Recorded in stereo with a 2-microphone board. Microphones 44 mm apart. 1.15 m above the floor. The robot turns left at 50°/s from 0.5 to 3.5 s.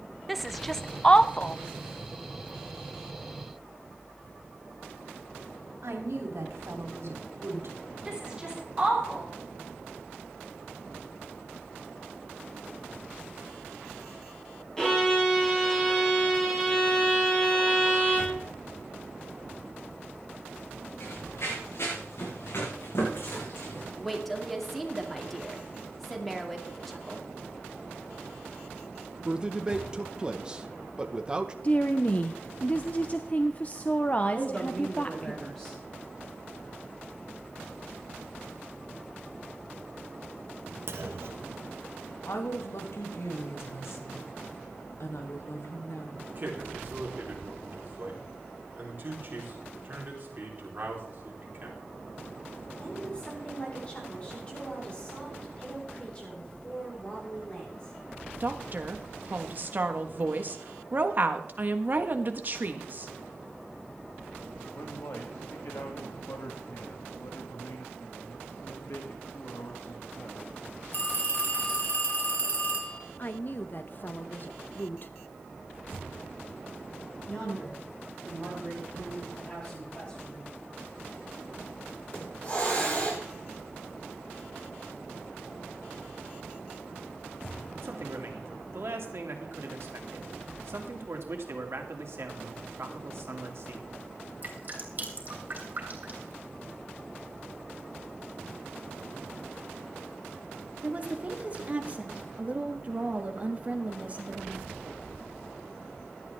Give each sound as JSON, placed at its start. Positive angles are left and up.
{"t": 0.3, "sound": "a woman speaking", "side_deg": 0, "distance_m": 0.5}
{"t": 5.8, "sound": "a woman speaking", "side_deg": -80, "distance_m": 3.0}
{"t": 8.1, "sound": "a woman speaking", "side_deg": -20, "distance_m": 4.0}
{"t": 14.8, "sound": "a violin", "side_deg": 15, "distance_m": 5.0}
{"t": 21.0, "sound": "running footsteps", "side_deg": 75, "distance_m": 7.0}
{"t": 23.9, "sound": "a woman speaking", "side_deg": 0, "distance_m": 2.5}
{"t": 29.2, "sound": "a man speaking", "side_deg": -20, "distance_m": 1.1}
{"t": 31.6, "sound": "a woman speaking", "side_deg": 35, "distance_m": 0.6}
{"t": 34.4, "sound": "a woman speaking", "side_deg": 10, "distance_m": 2.5}
{"t": 40.9, "sound": "a clunk", "side_deg": -65, "distance_m": 1.1}
{"t": 42.3, "sound": "a woman speaking", "side_deg": 75, "distance_m": 2.0}
{"t": 46.3, "sound": "a man speaking", "side_deg": -40, "distance_m": 3.5}
{"t": 52.8, "sound": "a woman speaking", "side_deg": 25, "distance_m": 4.5}
{"t": 58.4, "sound": "a woman speaking", "side_deg": -45, "distance_m": 1.4}
{"t": 64.7, "sound": "a man speaking", "side_deg": 80, "distance_m": 1.6}
{"t": 70.9, "sound": "a phone ringing", "side_deg": 50, "distance_m": 2.5}
{"t": 73.2, "sound": "a woman speaking", "side_deg": 45, "distance_m": 0.9}
{"t": 77.3, "sound": "a man speaking", "side_deg": 25, "distance_m": 6.5}
{"t": 82.1, "sound": "a hiss", "side_deg": 35, "distance_m": 5.0}
{"t": 87.7, "sound": "a man speaking", "side_deg": -65, "distance_m": 2.5}
{"t": 94.4, "sound": "dripping", "side_deg": -45, "distance_m": 3.0}
{"t": 100.8, "sound": "a woman speaking", "side_deg": -30, "distance_m": 1.5}